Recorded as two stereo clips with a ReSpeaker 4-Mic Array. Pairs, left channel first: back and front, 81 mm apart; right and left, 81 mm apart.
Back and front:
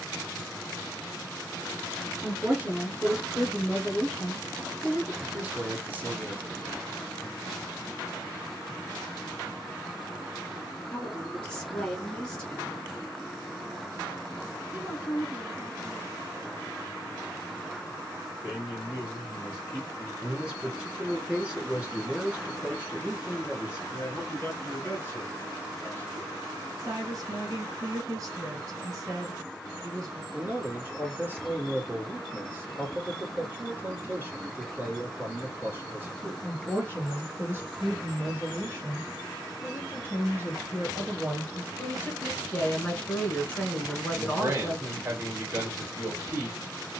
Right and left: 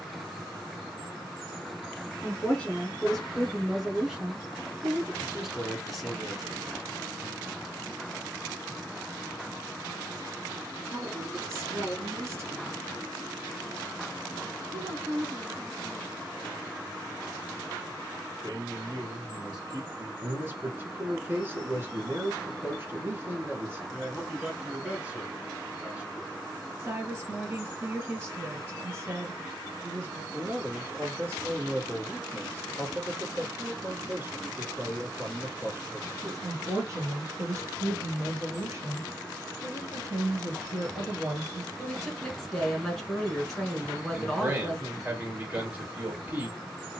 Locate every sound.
2.2 s a woman speaking: 35° right, 1.3 m; by 5.1 s 145° left, 1.4 m
5.2 s a man speaking: straight ahead, 1.1 m
10.9 s a woman speaking: 110° left, 1.9 m
14.7 s a woman speaking: 45° right, 1.6 m
18.4 s a man speaking: 85° left, 1.7 m
20.2 s a man speaking: 70° left, 1.3 m
23.9 s a man speaking: 145° left, 1.5 m
26.8 s a woman speaking: 30° left, 2 m
30.3 s a man speaking: 50° left, 1.7 m
36.4 s a woman speaking: 55° left, 1.8 m
41.8 s a woman speaking: 165° right, 1.2 m
44.1 s a man speaking: 35° left, 2 m